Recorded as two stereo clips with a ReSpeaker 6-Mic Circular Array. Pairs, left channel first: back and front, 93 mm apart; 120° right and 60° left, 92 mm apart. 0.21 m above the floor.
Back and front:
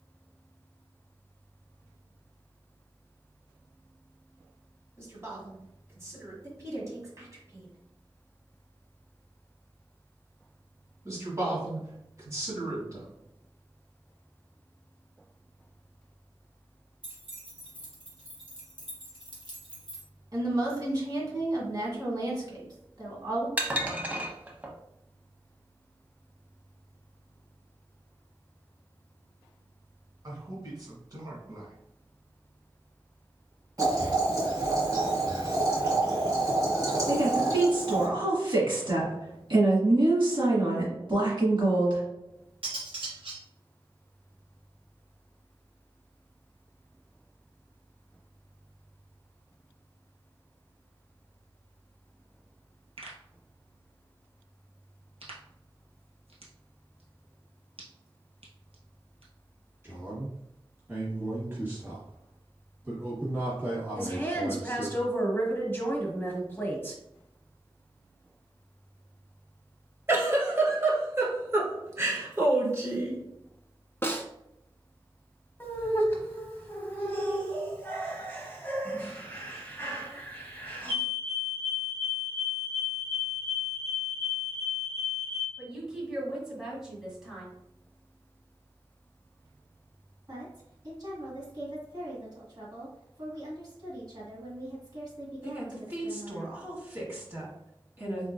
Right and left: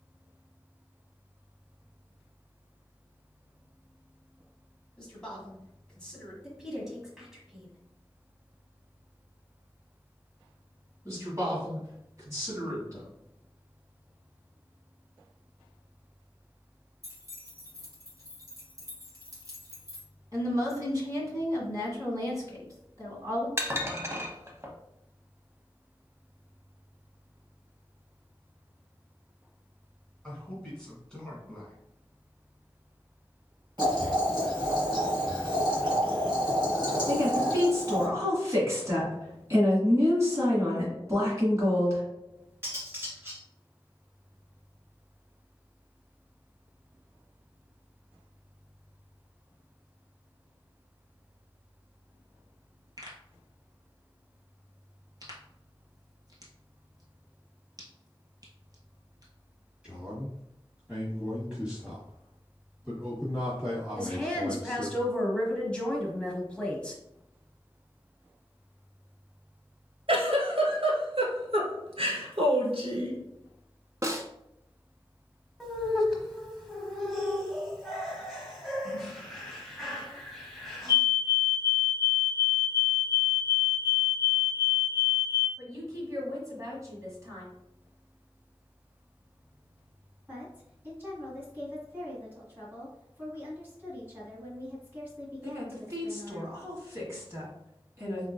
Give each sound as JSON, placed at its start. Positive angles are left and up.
{"t": 5.0, "sound": "a man speaking", "azimuth_deg": -45, "distance_m": 1.5}
{"t": 6.4, "sound": "a woman speaking", "azimuth_deg": -20, "distance_m": 1.5}
{"t": 11.1, "sound": "a man speaking", "azimuth_deg": 30, "distance_m": 2.0}
{"t": 17.0, "sound": "keys jangling", "azimuth_deg": 15, "distance_m": 1.9}
{"t": 20.3, "sound": "a woman speaking", "azimuth_deg": 25, "distance_m": 1.9}
{"t": 23.6, "sound": "dishes clattering", "azimuth_deg": 50, "distance_m": 0.7}
{"t": 30.2, "sound": "a man speaking", "azimuth_deg": -40, "distance_m": 1.6}
{"t": 33.8, "sound": "boiling", "azimuth_deg": 30, "distance_m": 2.0}
{"t": 37.1, "sound": "a woman speaking", "azimuth_deg": 10, "distance_m": 1.9}
{"t": 42.6, "sound": "cutlery clinking", "azimuth_deg": 0, "distance_m": 1.7}
{"t": 53.0, "sound": "a pop", "azimuth_deg": 10, "distance_m": 1.2}
{"t": 59.8, "sound": "a man speaking", "azimuth_deg": -5, "distance_m": 1.4}
{"t": 64.0, "sound": "a woman speaking", "azimuth_deg": 175, "distance_m": 1.0}
{"t": 70.1, "sound": "a giggle", "azimuth_deg": 60, "distance_m": 1.1}
{"t": 74.0, "sound": "a snare drum", "azimuth_deg": 115, "distance_m": 0.6}
{"t": 75.6, "sound": "laughter", "azimuth_deg": 150, "distance_m": 1.0}
{"t": 80.9, "sound": "a fire alarm", "azimuth_deg": -110, "distance_m": 2.0}
{"t": 85.6, "sound": "a woman speaking", "azimuth_deg": 80, "distance_m": 1.5}
{"t": 90.3, "sound": "a woman speaking", "azimuth_deg": 0, "distance_m": 1.9}
{"t": 95.4, "sound": "a woman speaking", "azimuth_deg": 40, "distance_m": 1.3}